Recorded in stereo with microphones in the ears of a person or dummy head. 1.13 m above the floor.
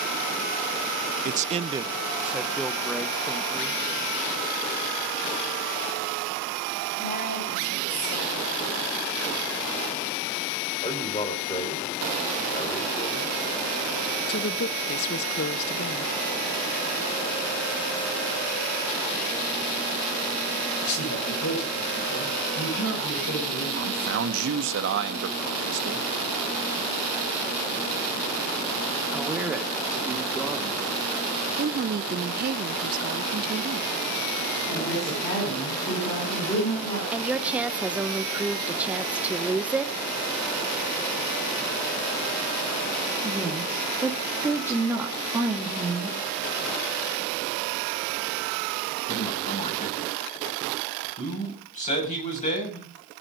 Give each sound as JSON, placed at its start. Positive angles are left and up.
{"t": 1.2, "sound": "a man speaking", "side_deg": -45, "distance_m": 0.5}
{"t": 7.0, "sound": "a woman speaking", "side_deg": 40, "distance_m": 6.5}
{"t": 10.8, "sound": "a man speaking", "side_deg": 35, "distance_m": 4.0}
{"t": 14.3, "sound": "a woman speaking", "side_deg": 55, "distance_m": 0.6}
{"t": 20.8, "sound": "a man speaking", "side_deg": 80, "distance_m": 7.0}
{"t": 23.8, "sound": "a man speaking", "side_deg": -65, "distance_m": 1.9}
{"t": 29.1, "sound": "a man speaking", "side_deg": -10, "distance_m": 2.5}
{"t": 31.6, "sound": "a woman speaking", "side_deg": -40, "distance_m": 0.7}
{"t": 34.7, "sound": "a woman speaking", "side_deg": 30, "distance_m": 9.0}
{"t": 37.1, "sound": "a woman speaking", "side_deg": -5, "distance_m": 0.8}
{"t": 43.2, "sound": "a woman speaking", "side_deg": -15, "distance_m": 2.0}
{"t": 49.1, "sound": "a man speaking", "side_deg": 35, "distance_m": 7.5}